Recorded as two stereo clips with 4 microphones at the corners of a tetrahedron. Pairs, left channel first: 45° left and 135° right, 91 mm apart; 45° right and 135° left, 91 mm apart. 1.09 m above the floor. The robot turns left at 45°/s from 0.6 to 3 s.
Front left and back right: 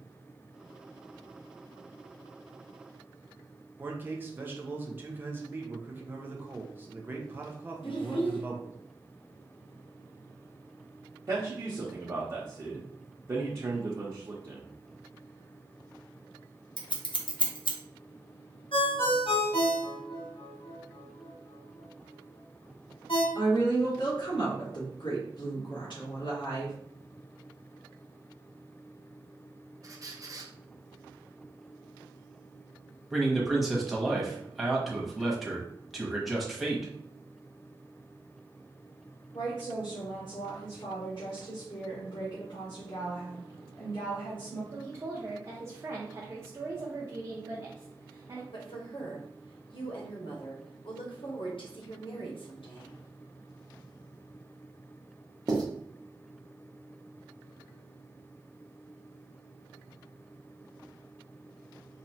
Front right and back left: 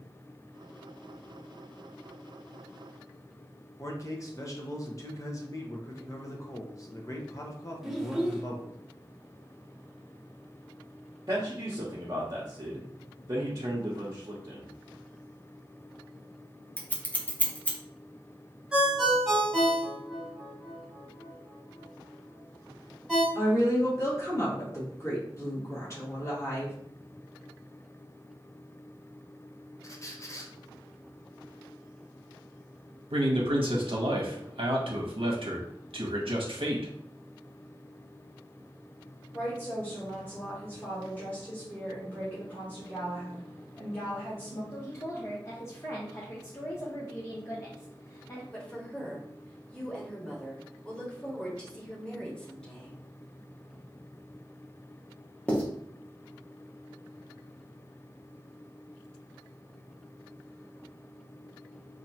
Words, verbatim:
Corn cakes, vegetables, and two kinds of meat were cooking over the coals, and a great pot of coffee boiled and bubbled. Can't you do something about that, Sid? Then he turned to von Schlichten. I really hope they'll come out of the great blue grotto alive. Bringing the princess to life, I ought to have left her to her just fate. Right so, Sir Lancelot, his father, dressed his spear and brake it upon Sir Galahad. And Galahad smote. So he told her that his friend had heard stories of her beauty and goodness, and but for her, you and her mother will look forward to see her married someday.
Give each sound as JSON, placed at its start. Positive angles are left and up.
{"t": 3.8, "sound": "a man speaking", "azimuth_deg": -75, "distance_m": 0.7}
{"t": 7.8, "sound": "a child speaking", "azimuth_deg": 50, "distance_m": 0.8}
{"t": 11.3, "sound": "a man speaking", "azimuth_deg": 175, "distance_m": 0.8}
{"t": 16.8, "sound": "scissors", "azimuth_deg": 25, "distance_m": 0.7}
{"t": 18.7, "sound": "a ringtone", "azimuth_deg": 50, "distance_m": 1.2}
{"t": 23.4, "sound": "a woman speaking", "azimuth_deg": 15, "distance_m": 1.8}
{"t": 29.8, "sound": "a squeak", "azimuth_deg": -95, "distance_m": 0.6}
{"t": 33.1, "sound": "a man speaking", "azimuth_deg": 135, "distance_m": 0.8}
{"t": 39.3, "sound": "a woman speaking", "azimuth_deg": 25, "distance_m": 1.4}
{"t": 44.7, "sound": "a woman speaking", "azimuth_deg": -90, "distance_m": 0.7}
{"t": 48.5, "sound": "a woman speaking", "azimuth_deg": 35, "distance_m": 1.3}
{"t": 55.5, "sound": "writing", "azimuth_deg": -115, "distance_m": 1.0}